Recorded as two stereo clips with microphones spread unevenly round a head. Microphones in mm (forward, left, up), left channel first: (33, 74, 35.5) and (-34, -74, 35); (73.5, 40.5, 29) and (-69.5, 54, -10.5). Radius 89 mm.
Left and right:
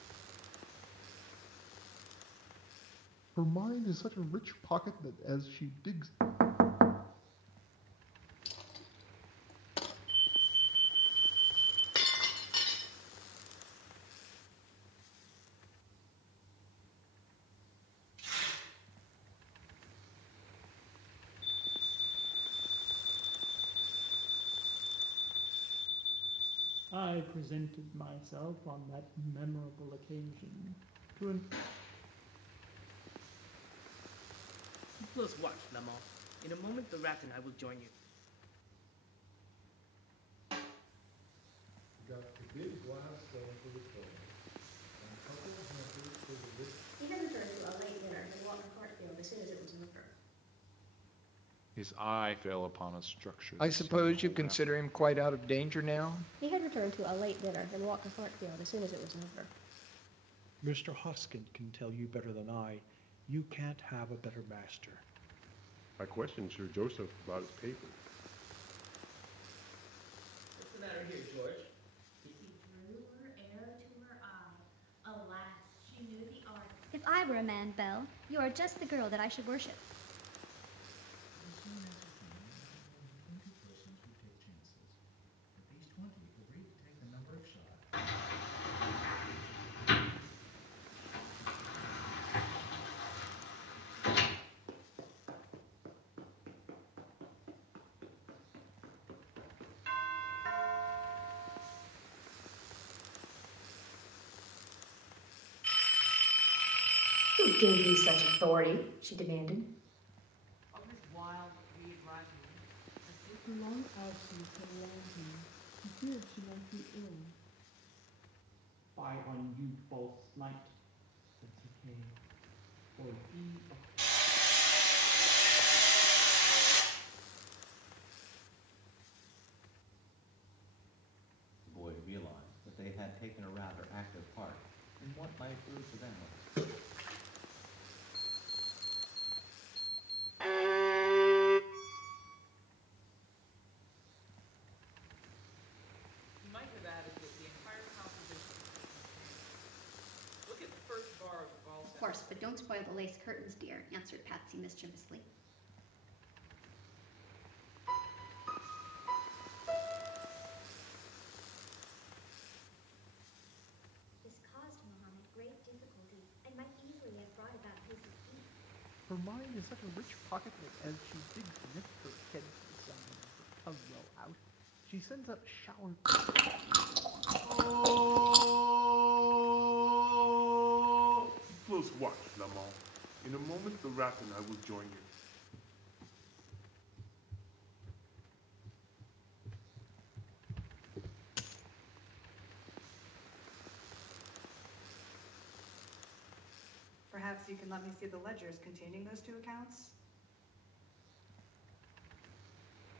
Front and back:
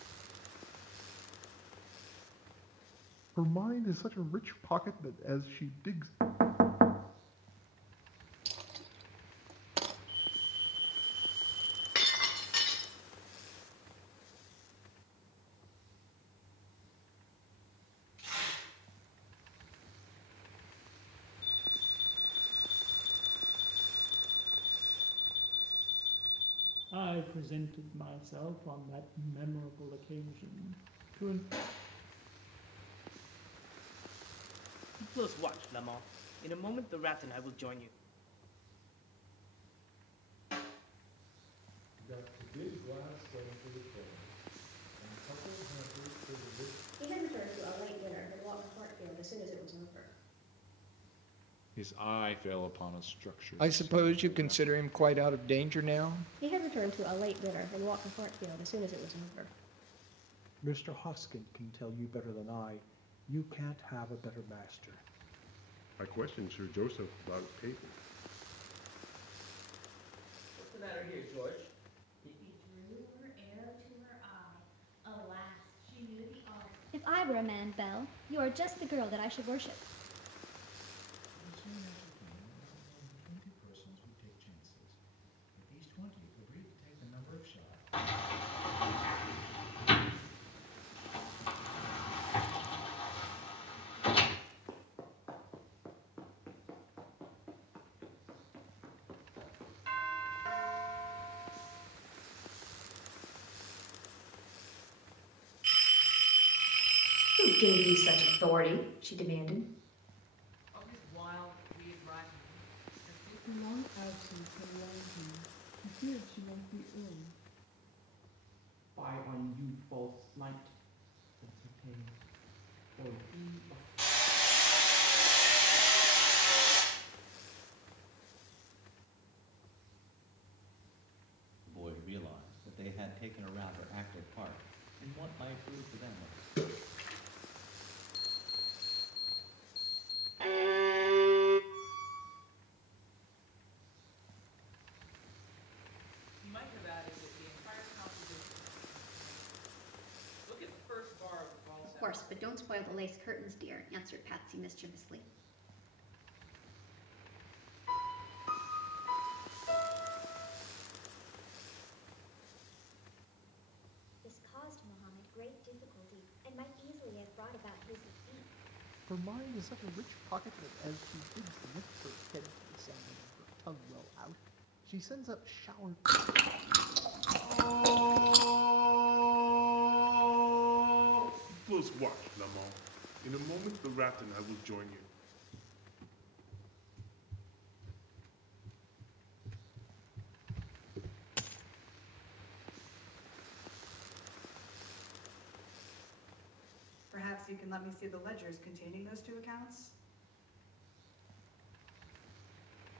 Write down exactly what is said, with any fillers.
Her mind is such a rich pocket that as she digs... I presented myself on that memorable occasion to an... Keep close watch, Lamont. In a moment, the rat and I will join you. You got the big glass stone for the clothes, and a couple of hampers for the rich... He had returned to a late dinner and had walked to Hartfield as soon as it was over. His eye fell upon a structure. I suppose you consider him quite out of danger now? He had returned to a late dinner and walked to Hartfield as soon as it was over. Mister Hoskin can tell you better than I. You can't have a better master. I questioned Sir Joseph about his papers. What's the matter here, George? He drew her arrow to her eye. Alas, she knew the art. If I were a man, Belle, you are just the girl that I should worship. It was soon ascertained that not more than twenty persons would take chances. But these twenty agreed to take the number of shots. Who gave you such authority? She demanded. Of his wild, weird writing, I simply... Her long absence had alarmed him. He feared she might be ill. Fie on you, false knight, said Sir Kay. For ye of... The boy realized that they had taken a rather active part in what might prove to them was... He might have added that the entire composition contained scandal. Look at the first bar of the false... Of course, but don't spoil the lace curtains, dear, answered Patsy mischievously. This caused Muhammad great difficulty and might easily have brought about his defeat. Her mind is such a rich pocket that as she digs in it, her head to the side and her tongue well out, she sends up showers... Keep close watch, Lamont. In a moment, the rat and I will join you. Perhaps you can let me see the ledgers containing those two accounts?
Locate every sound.
3.4 s a man speaking: 85° left, 0.7 m
6.2 s knocking: 150° right, 0.6 m
8.4 s a dropped coin: 120° left, 0.7 m
10.1 s an alarm: 170° right, 4.5 m
11.9 s breaking glass: straight ahead, 2.5 m
18.2 s tearing paper: 105° right, 8.5 m
21.4 s an alarm: 25° left, 4 m
26.9 s a woman speaking: 170° right, 1.2 m
31.5 s a gunshot: 50° left, 2.5 m
35.0 s a man speaking: 35° left, 1.1 m
40.5 s a snare drum: 60° right, 2.5 m
42.0 s a man speaking: 145° right, 4 m
47.0 s a woman speaking: 125° right, 5.5 m
51.8 s a man speaking: 35° right, 0.7 m
53.6 s a man speaking: 150° left, 0.5 m
56.4 s a woman speaking: 170° right, 1.0 m
60.6 s a man speaking: 85° right, 0.8 m
66.0 s a man speaking: 30° right, 0.5 m
70.6 s a man speaking: 85° right, 4 m
72.4 s a woman speaking: 130° right, 9.5 m
76.9 s a woman speaking: 140° right, 1.0 m
81.3 s a man speaking: 30° left, 9 m
87.9 s a sliding door: 40° left, 1.3 m
94.7 s footsteps: 70° right, 2.5 m; by 99.7 s 100° right, 6 m
99.9 s a doorbell: 125° right, 5.5 m
105.6 s a phone ringing: 150° left, 1.1 m
107.4 s a woman speaking: 45° right, 4 m
110.7 s a woman speaking: 40° right, 7 m
113.5 s a woman speaking: 10° left, 1.4 m
119.0 s a woman speaking: 155° right, 3 m
124.0 s hammering: 95° right, 7.5 m
131.7 s a man speaking: 140° left, 2.5 m
136.6 s a splash: 40° right, 2.5 m
138.1 s an alarm clock: 25° right, 1.0 m
140.4 s a violin: 160° left, 0.8 m
141.7 s a squeak: 165° right, 9.5 m
146.4 s a woman speaking: 30° right, 5 m
151.8 s a woman speaking: 150° right, 2 m
157.9 s a piano: 30° right, 3 m
164.2 s a woman speaking: 45° left, 3.5 m
169.1 s a man speaking: 140° left, 0.9 m
176.1 s chewing: 175° right, 1.1 m
177.4 s singing: 55° right, 2.5 m
181.5 s a man speaking: 170° left, 1.5 m
185.5 s a cupboard door: 165° left, 0.8 m
191.4 s a dropped coin: 70° left, 0.6 m
197.1 s a woman speaking: 30° right, 4 m